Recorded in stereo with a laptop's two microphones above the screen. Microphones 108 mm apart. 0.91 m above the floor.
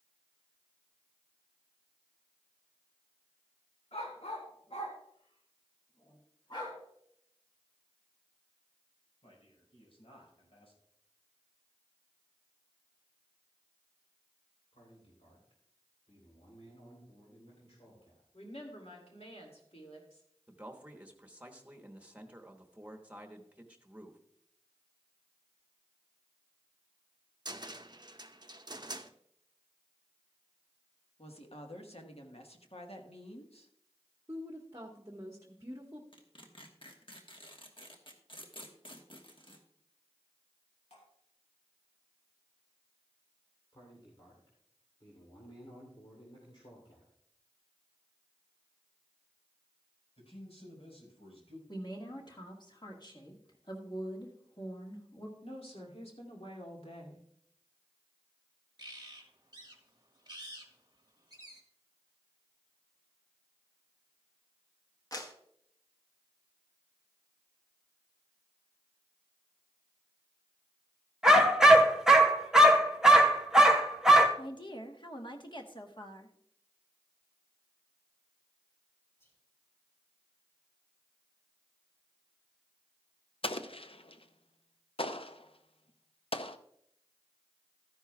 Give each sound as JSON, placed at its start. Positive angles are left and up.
{"t": 3.9, "sound": "a dog barking", "side_deg": 70, "distance_m": 2.0}
{"t": 9.2, "sound": "a man speaking", "side_deg": 60, "distance_m": 5.5}
{"t": 14.7, "sound": "a man speaking", "side_deg": 70, "distance_m": 3.5}
{"t": 18.3, "sound": "a woman speaking", "side_deg": 70, "distance_m": 2.0}
{"t": 20.5, "sound": "a man speaking", "side_deg": -15, "distance_m": 0.9}
{"t": 27.4, "sound": "a cupboard door", "side_deg": -40, "distance_m": 0.6}
{"t": 31.2, "sound": "a woman speaking", "side_deg": 70, "distance_m": 1.4}
{"t": 34.3, "sound": "a woman speaking", "side_deg": -30, "distance_m": 1.4}
{"t": 36.1, "sound": "tearing paper", "side_deg": 50, "distance_m": 1.2}
{"t": 40.9, "sound": "dripping", "side_deg": 80, "distance_m": 3.0}
{"t": 43.7, "sound": "a man speaking", "side_deg": 45, "distance_m": 3.0}
{"t": 50.2, "sound": "a man speaking", "side_deg": 65, "distance_m": 5.0}
{"t": 51.7, "sound": "a woman speaking", "side_deg": 45, "distance_m": 1.6}
{"t": 55.4, "sound": "a woman speaking", "side_deg": 70, "distance_m": 2.5}
{"t": 58.8, "sound": "a bird", "side_deg": -40, "distance_m": 1.5}
{"t": 65.1, "sound": "a clap", "side_deg": 35, "distance_m": 0.8}
{"t": 71.2, "sound": "a dog barking", "side_deg": -5, "distance_m": 1.4}
{"t": 74.4, "sound": "a woman speaking", "side_deg": 45, "distance_m": 1.1}
{"t": 79.2, "sound": "whispering", "side_deg": 25, "distance_m": 6.0}
{"t": 83.4, "sound": "an explosion", "side_deg": 60, "distance_m": 0.6}